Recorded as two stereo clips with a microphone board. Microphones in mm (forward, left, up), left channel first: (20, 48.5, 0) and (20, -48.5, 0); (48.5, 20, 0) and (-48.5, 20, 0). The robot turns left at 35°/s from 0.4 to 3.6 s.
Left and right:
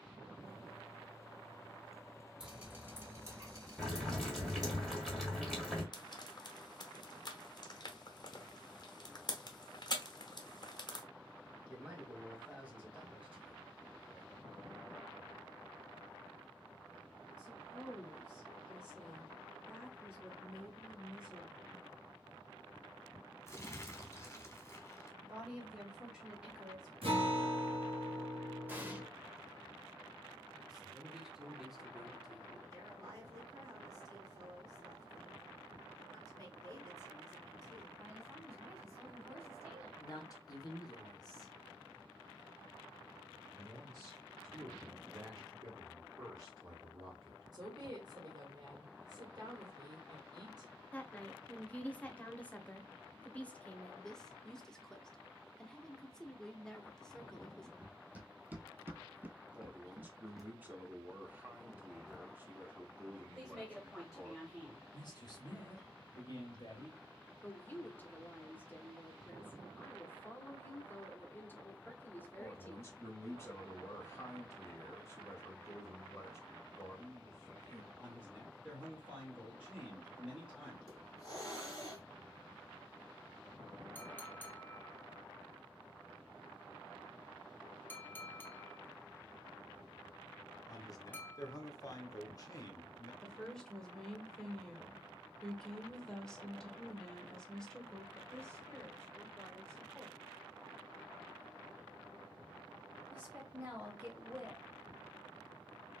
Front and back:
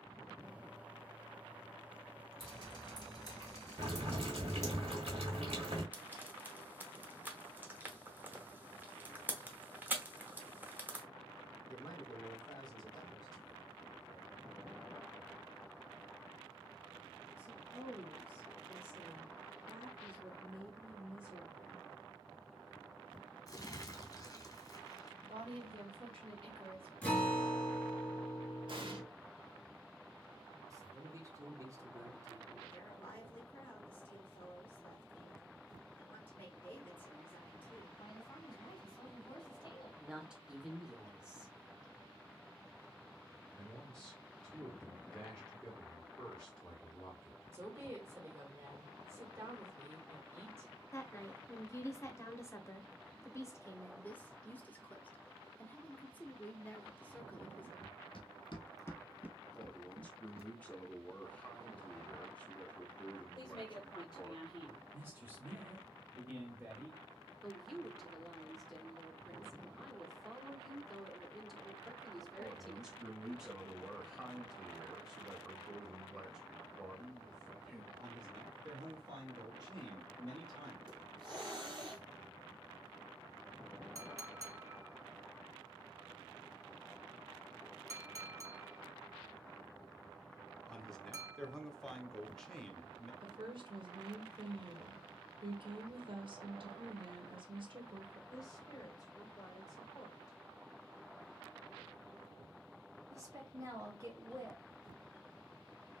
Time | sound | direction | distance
2.4 | dripping | 10° right | 1.9 m
3.8 | boiling | 175° left | 2.5 m
5.9 | frying | 115° left | 0.8 m
11.7 | a man speaking | 20° right | 1.6 m
17.4 | a woman speaking | 170° right | 1.5 m
23.5 | crumpling | 40° left | 0.9 m
25.2 | a woman speaking | 175° right | 2 m
27.0 | a guitar | 75° right | 2 m
28.7 | an explosion | 160° right | 0.9 m
30.7 | a man speaking | 170° right | 1.1 m
32.7 | a woman speaking | 60° right | 1.3 m
38.0 | a woman speaking | 30° right | 2.5 m
40.0 | a woman speaking | 105° left | 1.7 m
43.6 | a man speaking | 75° right | 1.5 m
47.5 | a woman speaking | 120° right | 1.7 m
50.9 | a woman speaking | 30° left | 0.9 m
54.0 | a woman speaking | 20° left | 0.8 m
57.8 | running footsteps | 15° right | 1.4 m
59.5 | a man speaking | 50° right | 0.8 m
63.4 | a woman speaking | 5° right | 1.1 m
64.9 | a man speaking | 115° left | 1.9 m
67.4 | a woman speaking | 90° left | 0.9 m
72.4 | a man speaking | 100° left | 1.3 m
77.9 | a man speaking | 160° right | 1.7 m
80.9 | a hiss | 140° left | 1.4 m
84.0 | a clink | 150° left | 0.6 m
90.6 | a man speaking | 80° left | 0.9 m
93.2 | a woman speaking | 170° left | 1.2 m
98.3 | a woman speaking | 35° right | 1.6 m
103.1 | a woman speaking | 145° right | 1.6 m